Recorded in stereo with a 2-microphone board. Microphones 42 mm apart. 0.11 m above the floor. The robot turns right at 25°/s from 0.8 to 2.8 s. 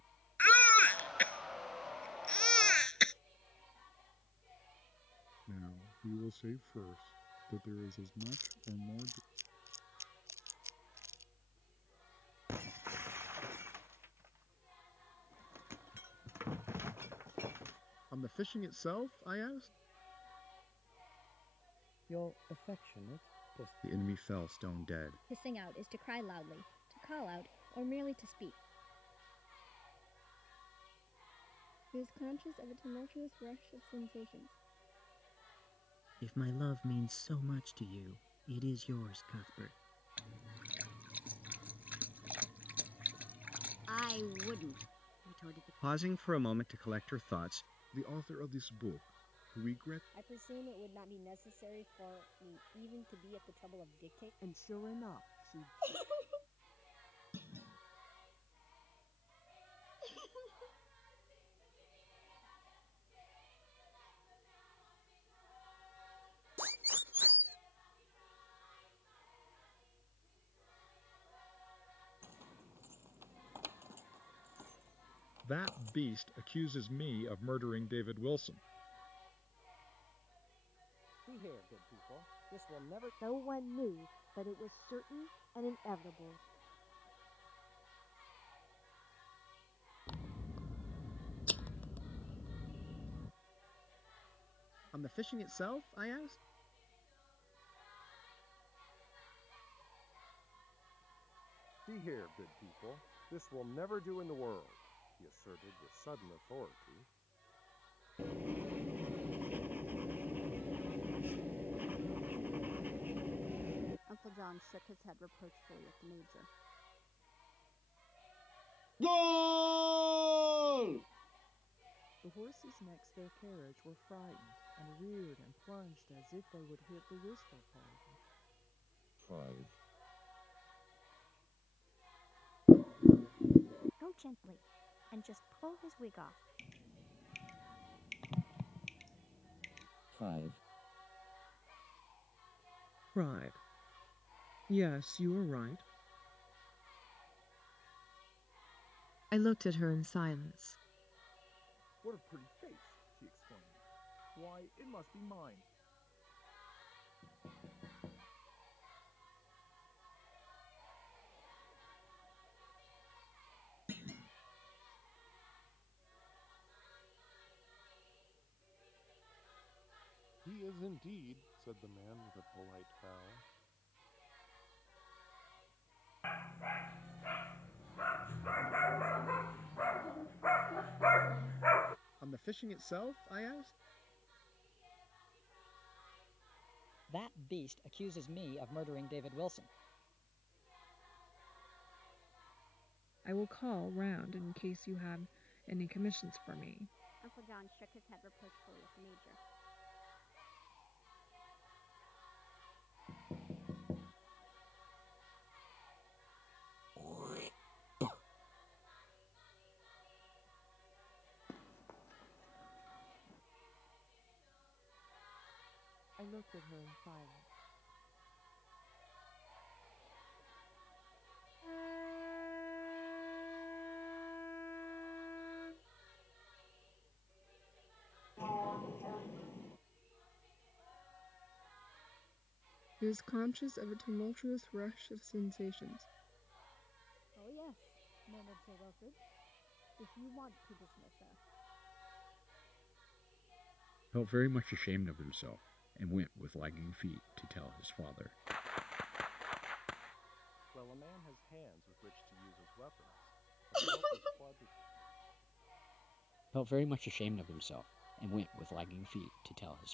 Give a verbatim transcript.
Now, we will say first that there is as much or more. On the fishing itself, I asked. Your affectionate pussy. The enemy fell stone dead. To sing out is to cry loudly, to call out, or merely to speak. He is conscious of a tumultuous rush of sensations. If my love means so much to you, it is yours, Cuthbert. I wouldn't, retorted the... Pausing for a moment to collect her thoughts, the author of this book, who regret... I presume it would not be necessary for me even to be at the trouble of dictate. And sure enough, she... That beast accuses me of murdering David Wilson. See here, good people. This will never... No one knew that it was certain and inevitable. On the fishing itself, I asked? See here, good people. This will never do in the world, he asserted with sudden authority. Uncle John shook his head reproachfully at the Major. Goal! The horses next their carriage were frightened and reared and plunged as if they would hit the whistle party. Five. Go gently and just pull his wig off. Five. Right. Yes, you are right. I looked at her in silence. What a pretty face, she exclaimed. Why, it must be mine. He is indeed, said the man with a polite bow. On the fishing itself, I asked? That beast accuses me of murdering David Wilson. I will call round in case you have any commissions for me. Uncle John shook his head reproachfully at the Major. I looked at her in silence. He was conscious of a tumultuous rush of sensations. Oh yes, murmured Sir Wilfrid. If you want to dismiss her. Felt very much ashamed of himself, and went with lagging feet to tell his father. Well, a man has hands with which to use his weapons. Felt very much ashamed of himself, and went with lagging feet to tell his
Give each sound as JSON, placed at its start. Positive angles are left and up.
{"t": 0.4, "sound": "a baby crying", "side_deg": 45}
{"t": 5.5, "sound": "a man speaking", "side_deg": -5}
{"t": 8.2, "sound": "chewing", "side_deg": -80}
{"t": 12.5, "sound": "breaking glass", "side_deg": -65}
{"t": 18.1, "sound": "a man speaking", "side_deg": 10}
{"t": 22.1, "sound": "a man speaking", "side_deg": 55}
{"t": 23.8, "sound": "a man speaking", "side_deg": -20}
{"t": 25.3, "sound": "a woman speaking", "side_deg": -30}
{"t": 31.9, "sound": "a woman speaking", "side_deg": -25}
{"t": 36.2, "sound": "a man speaking", "side_deg": 10}
{"t": 40.2, "sound": "a splash", "side_deg": -40}
{"t": 43.9, "sound": "a woman speaking", "side_deg": 5}
{"t": 45.8, "sound": "a man speaking", "side_deg": -15}
{"t": 47.9, "sound": "a man speaking", "side_deg": -30}
{"t": 50.1, "sound": "a woman speaking", "side_deg": -55}
{"t": 54.4, "sound": "a woman speaking", "side_deg": 75}
{"t": 55.8, "sound": "a giggle", "side_deg": -60}
{"t": 57.3, "sound": "a clunk", "side_deg": -65}
{"t": 60.0, "sound": "a giggle", "side_deg": 5}
{"t": 66.6, "sound": "a siren", "side_deg": -50}
{"t": 72.2, "sound": "keys jangling", "side_deg": -65}
{"t": 75.4, "sound": "a man speaking", "side_deg": 30}
{"t": 81.3, "sound": "a man speaking", "side_deg": -65}
{"t": 83.2, "sound": "a woman speaking", "side_deg": 50}
{"t": 90.1, "sound": "scissors", "side_deg": 40}
{"t": 94.9, "sound": "a man speaking", "side_deg": 10}
{"t": 101.9, "sound": "a man speaking", "side_deg": 75}
{"t": 108.2, "sound": "writing", "side_deg": -45}
{"t": 114.1, "sound": "a woman speaking", "side_deg": -75}
{"t": 119.0, "sound": "a shout", "side_deg": -25}
{"t": 122.2, "sound": "a woman speaking", "side_deg": 5}
{"t": 129.2, "sound": "a man speaking", "side_deg": -60}
{"t": 132.7, "sound": "tapping", "side_deg": 25}
{"t": 134.0, "sound": "a woman speaking", "side_deg": -5}
{"t": 136.6, "sound": "dripping", "side_deg": 10}
{"t": 140.1, "sound": "a man speaking", "side_deg": -40}
{"t": 143.2, "sound": "a woman speaking", "side_deg": -20}
{"t": 149.3, "sound": "a woman speaking", "side_deg": 15}
{"t": 152.0, "sound": "a man speaking", "side_deg": 75}
{"t": 157.2, "sound": "knocking", "side_deg": 50}
{"t": 163.9, "sound": "a clunk", "side_deg": -55}
{"t": 170.4, "sound": "a man speaking", "side_deg": 5}
{"t": 176.2, "sound": "a dog barking", "side_deg": 55}
{"t": 182.2, "sound": "a man speaking", "side_deg": 5}
{"t": 187.1, "sound": "a man speaking", "side_deg": 15}
{"t": 193.2, "sound": "a woman speaking", "side_deg": 30}
{"t": 197.2, "sound": "a woman speaking", "side_deg": 50}
{"t": 203.1, "sound": "knocking", "side_deg": -50}
{"t": 207.0, "sound": "throat clearing", "side_deg": -55}
{"t": 211.5, "sound": "running footsteps", "side_deg": 60}
{"t": 216.2, "sound": "a woman speaking", "side_deg": -45}
{"t": 221.6, "sound": "a flute", "side_deg": 55}
{"t": 228.4, "sound": "a sliding door", "side_deg": 60}
{"t": 233.0, "sound": "a woman speaking", "side_deg": 10}
{"t": 237.4, "sound": "a woman speaking", "side_deg": 70}
{"t": 244.1, "sound": "a man speaking", "side_deg": -35}
{"t": 248.5, "sound": "a whoosh", "side_deg": -15}
{"t": 250.7, "sound": "a man speaking", "side_deg": 30}
{"t": 253.7, "sound": "a giggle", "side_deg": -10}
{"t": 256.5, "sound": "a man speaking", "side_deg": 10}